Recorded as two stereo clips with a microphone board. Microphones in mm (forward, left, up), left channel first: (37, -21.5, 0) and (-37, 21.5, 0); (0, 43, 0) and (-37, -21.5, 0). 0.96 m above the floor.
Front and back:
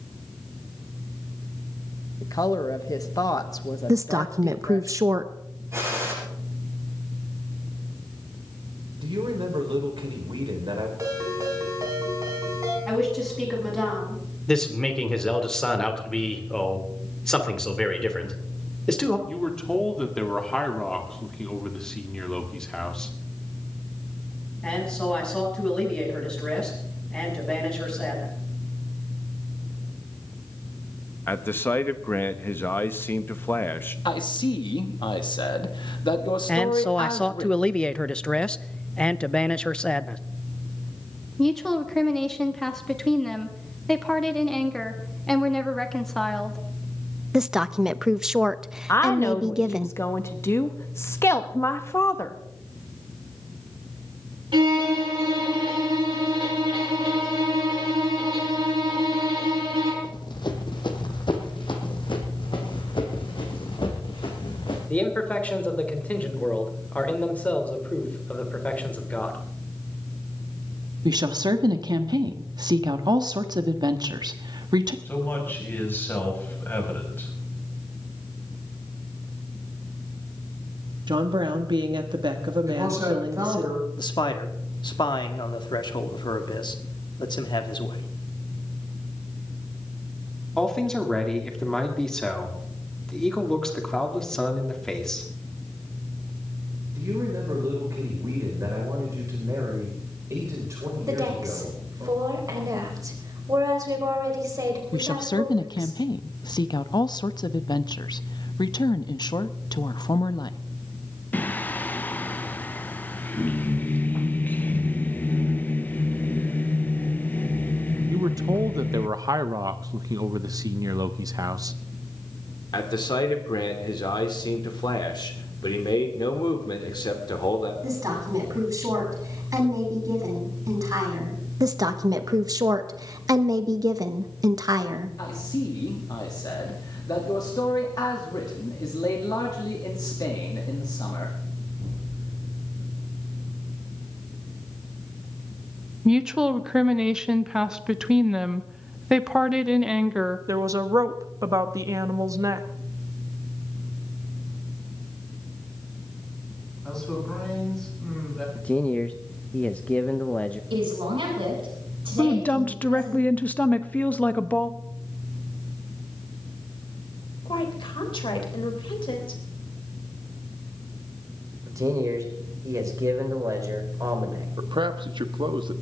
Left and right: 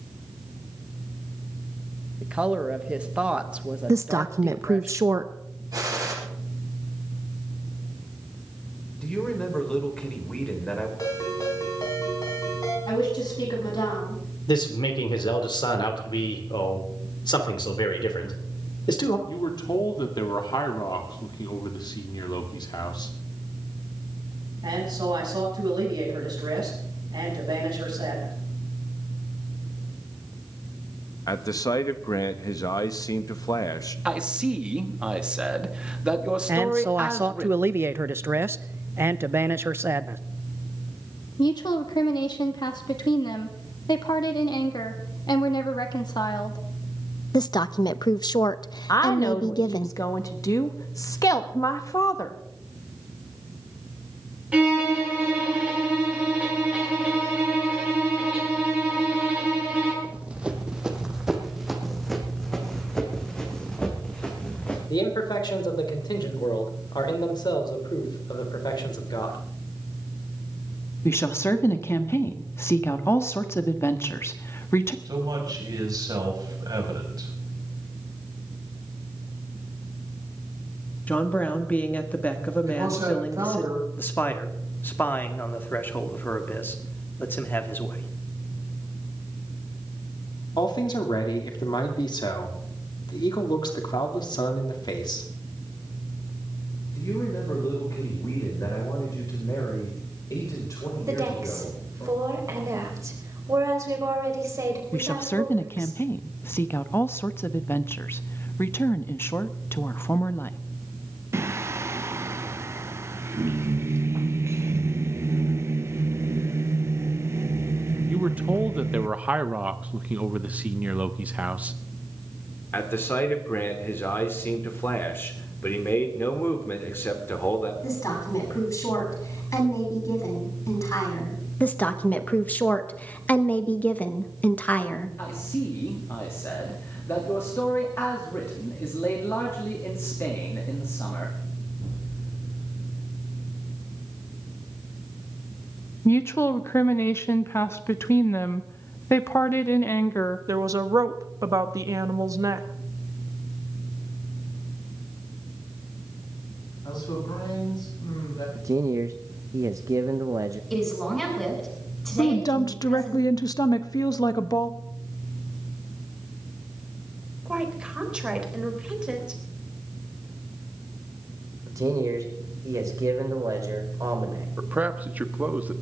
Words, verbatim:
The color of his thoughts was a This document proved short. Do you remember little Kitty Wheaton that I... I wish to speak of Madame. This making his eldest son out to be, oh, something so very different. It's too... You were told that there were high rocks looking over the sea near Loki's house. And so I sought to alleviate her distress and to banish her sadness. At the sight of Grant, his eyes seemed to flash. I see, I said, that your story... And so I sought to alleviate her distress and to banish her sadness. Mutual recrimination passed between them. They parted in anger and were never reconciled. This document proved short. I know what he was going to do. Scalp my father. The imperfections of the contingent world are in themselves a proof of the perfections of God. We shall serve in a campaign, seek out all sorts of adventures. Ret so much is self-evident. John Brown being at the beck of a man filling the city. The spider, spying on the threshold of her abyss, lets him have his way. All things are ready if it might be so. The eagle looks the cloudless sun in the face. Do you remember little Kitty Wheaton that I wanted you to marry eight and twenty the years decks, ago? Fore and aft. Whereas we've already said... We shall serve in a campaign, seek out all sorts of adventures, return, in short, to our former life. You were told that there were high rocks looking over the sea near Loki's house. At the sight of Grant, his eyes seemed to flash, but he made no movement except to hold up. This document proves short and may be given entire. This document proves short and may be given entire. I see, I said, that your story as written is laid largely in Spain in the summer. Mutual recrimination passed between them. They parted in anger. There was a rope about the animal's neck. As for brains, mm, that... For ten years, he has given the legend. It is long outlived. Today, when dumped directly into stomach, feels like a ball. Quite contrite and repentant. For ten years, he has given the ledger almanac. Or perhaps it's your clothes that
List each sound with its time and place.
2.2 s a woman speaking: 50° right, 1.2 m
3.9 s a woman speaking: 165° right, 0.6 m
5.7 s a gunshot: 155° right, 6.5 m
9.0 s a man speaking: 135° left, 4 m
11.0 s a ringtone: 100° left, 5 m
12.9 s a woman speaking: 60° left, 8.5 m
14.5 s a man speaking: 55° left, 2.5 m
19.3 s a man speaking: 50° left, 2.5 m
24.6 s a man speaking: 110° right, 7 m
31.3 s a man speaking: 35° left, 0.9 m
34.0 s a man speaking: 45° right, 1.7 m
36.5 s a man speaking: 100° right, 0.5 m
41.4 s a woman speaking: 55° left, 1.8 m
47.3 s a woman speaking: 65° left, 0.5 m
48.9 s a woman speaking: 25° left, 1.3 m
54.5 s a violin: 165° left, 6 m
60.0 s running footsteps: 50° right, 2 m; by 64.8 s 15° right, 3.5 m
64.9 s a man speaking: 45° left, 2.5 m
71.0 s a woman speaking: 115° left, 1.3 m
75.0 s a man speaking: 95° right, 5 m
81.1 s a woman speaking: 125° left, 1.6 m
82.7 s a woman speaking: 160° right, 7 m
84.0 s a man speaking: straight ahead, 1.7 m
90.6 s a man speaking: 55° left, 2.5 m
97.0 s a man speaking: 95° left, 4.5 m
101.1 s a woman speaking: 165° right, 4.5 m
104.9 s a woman speaking: 5° left, 0.8 m
111.3 s singing: 90° right, 0.6 m
118.1 s a man speaking: 175° left, 0.7 m
122.7 s a man speaking: straight ahead, 2.5 m
127.8 s a woman speaking: 100° left, 8.5 m
131.6 s a woman speaking: 120° left, 1.2 m
135.2 s a man speaking: 5° left, 2.5 m
141.7 s an explosion: 175° right, 5.5 m
146.1 s a woman speaking: 75° left, 0.9 m
150.5 s a woman speaking: 160° right, 1.0 m
156.8 s a man speaking: 55° left, 8.5 m
158.6 s a man speaking: 100° right, 0.7 m
160.7 s a woman speaking: 145° left, 7.5 m
162.2 s a woman speaking: 40° left, 0.9 m
167.4 s a woman speaking: 45° right, 3.5 m
171.7 s a man speaking: 160° right, 3.5 m
174.6 s a man speaking: 170° left, 1.3 m